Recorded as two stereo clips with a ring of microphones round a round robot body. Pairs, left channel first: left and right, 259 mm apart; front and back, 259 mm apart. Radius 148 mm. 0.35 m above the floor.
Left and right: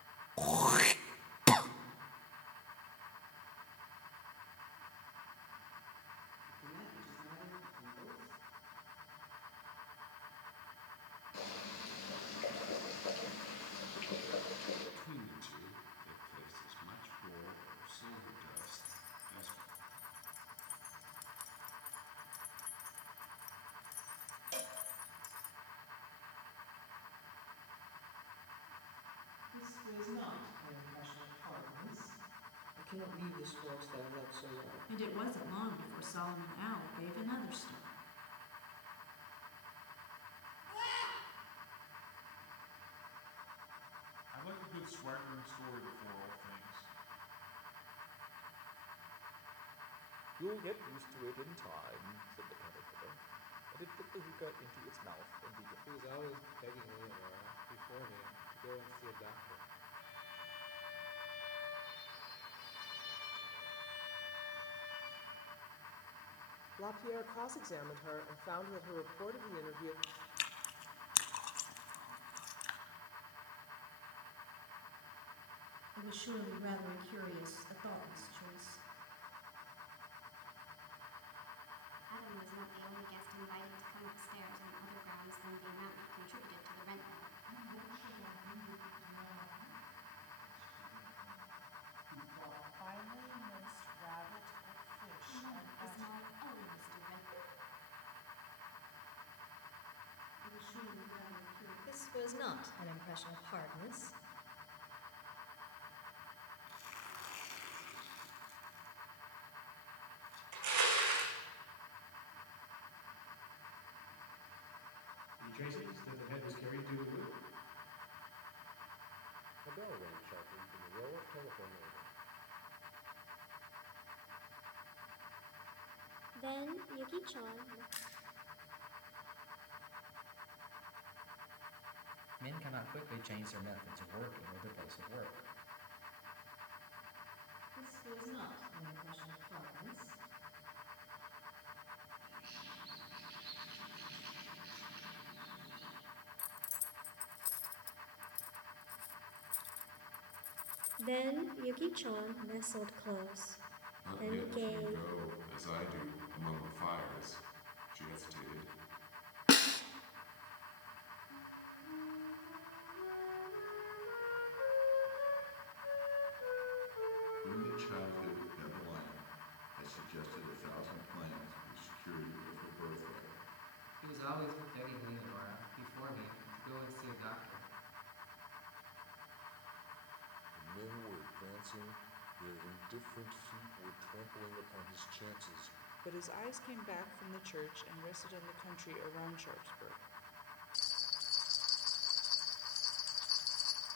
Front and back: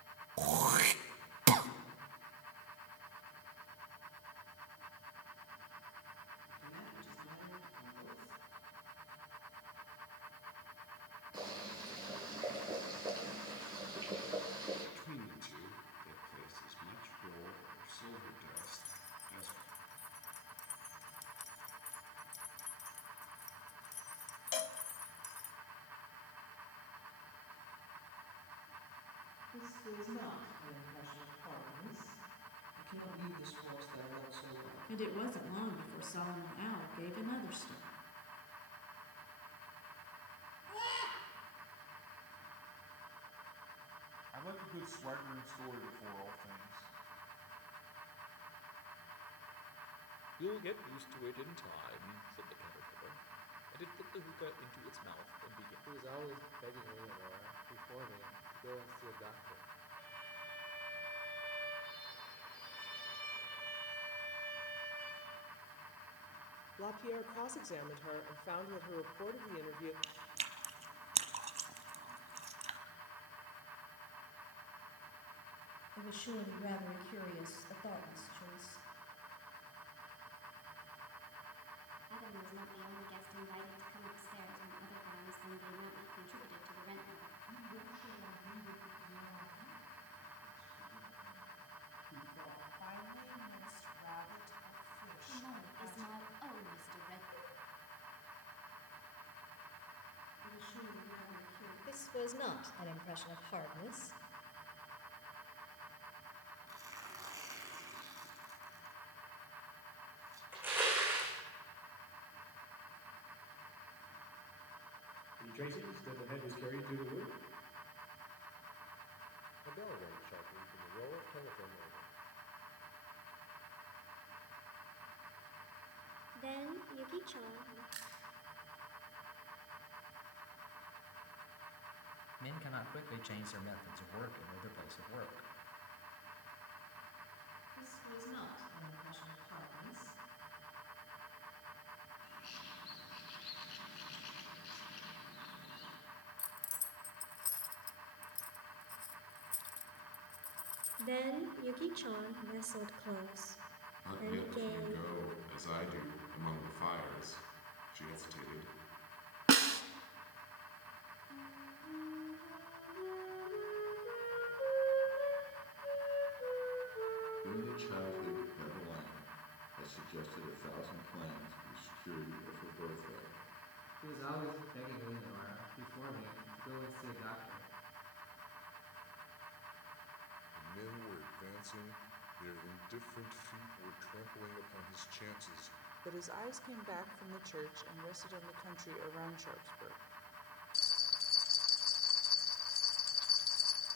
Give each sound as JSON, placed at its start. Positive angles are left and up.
{"t": 0.4, "sound": "throat clearing", "azimuth_deg": 175, "distance_m": 0.5}
{"t": 6.5, "sound": "a man speaking", "azimuth_deg": -15, "distance_m": 6.5}
{"t": 11.3, "sound": "boiling", "azimuth_deg": 105, "distance_m": 8.5}
{"t": 14.9, "sound": "a man speaking", "azimuth_deg": 50, "distance_m": 3.0}
{"t": 18.6, "sound": "keys jangling", "azimuth_deg": 60, "distance_m": 1.8}
{"t": 24.5, "sound": "a cowbell", "azimuth_deg": -25, "distance_m": 0.7}
{"t": 29.5, "sound": "a woman speaking", "azimuth_deg": -75, "distance_m": 10.0}
{"t": 32.8, "sound": "a woman speaking", "azimuth_deg": -150, "distance_m": 6.5}
{"t": 34.9, "sound": "a woman speaking", "azimuth_deg": 60, "distance_m": 3.5}
{"t": 40.7, "sound": "a scream", "azimuth_deg": 70, "distance_m": 9.5}
{"t": 44.3, "sound": "a man speaking", "azimuth_deg": 105, "distance_m": 2.0}
{"t": 50.4, "sound": "a man speaking", "azimuth_deg": -15, "distance_m": 1.1}
{"t": 55.9, "sound": "a man speaking", "azimuth_deg": 115, "distance_m": 1.6}
{"t": 60.0, "sound": "a violin", "azimuth_deg": 85, "distance_m": 9.5}
{"t": 66.8, "sound": "a woman speaking", "azimuth_deg": 30, "distance_m": 1.0}
{"t": 70.0, "sound": "chewing", "azimuth_deg": 115, "distance_m": 1.2}
{"t": 76.0, "sound": "a woman speaking", "azimuth_deg": -55, "distance_m": 2.5}
{"t": 82.1, "sound": "a woman speaking", "azimuth_deg": -110, "distance_m": 3.0}
{"t": 87.5, "sound": "a woman speaking", "azimuth_deg": -65, "distance_m": 6.5}
{"t": 92.8, "sound": "a woman speaking", "azimuth_deg": 0, "distance_m": 3.0}
{"t": 95.3, "sound": "a woman speaking", "azimuth_deg": 90, "distance_m": 3.5}
{"t": 97.3, "sound": "a cowbell", "azimuth_deg": -30, "distance_m": 4.0}
{"t": 100.4, "sound": "a woman speaking", "azimuth_deg": 35, "distance_m": 5.5}
{"t": 101.9, "sound": "a woman speaking", "azimuth_deg": 50, "distance_m": 1.8}
{"t": 106.7, "sound": "tearing paper", "azimuth_deg": 105, "distance_m": 4.0}
{"t": 110.5, "sound": "crushing", "azimuth_deg": -95, "distance_m": 4.0}
{"t": 115.4, "sound": "a man speaking", "azimuth_deg": 80, "distance_m": 7.5}
{"t": 119.7, "sound": "a man speaking", "azimuth_deg": -40, "distance_m": 1.2}
{"t": 126.3, "sound": "a woman speaking", "azimuth_deg": -145, "distance_m": 1.3}
{"t": 127.9, "sound": "chewing", "azimuth_deg": 150, "distance_m": 4.0}
{"t": 132.4, "sound": "a man speaking", "azimuth_deg": -40, "distance_m": 1.7}
{"t": 137.8, "sound": "a woman speaking", "azimuth_deg": -15, "distance_m": 5.0}
{"t": 142.2, "sound": "a bird", "azimuth_deg": -35, "distance_m": 4.5}
{"t": 146.4, "sound": "keys jangling", "azimuth_deg": 55, "distance_m": 0.8}
{"t": 151.0, "sound": "a woman speaking", "azimuth_deg": -140, "distance_m": 1.1}
{"t": 154.1, "sound": "a man speaking", "azimuth_deg": 40, "distance_m": 4.0}
{"t": 159.5, "sound": "a snare drum", "azimuth_deg": 140, "distance_m": 0.8}
{"t": 161.3, "sound": "a flute", "azimuth_deg": 65, "distance_m": 5.0}
{"t": 167.4, "sound": "a man speaking", "azimuth_deg": 70, "distance_m": 5.0}
{"t": 174.0, "sound": "a man speaking", "azimuth_deg": -80, "distance_m": 5.0}
{"t": 180.6, "sound": "a man speaking", "azimuth_deg": -30, "distance_m": 1.2}
{"t": 186.1, "sound": "a woman speaking", "azimuth_deg": 120, "distance_m": 1.2}
{"t": 190.7, "sound": "a bell", "azimuth_deg": 55, "distance_m": 0.6}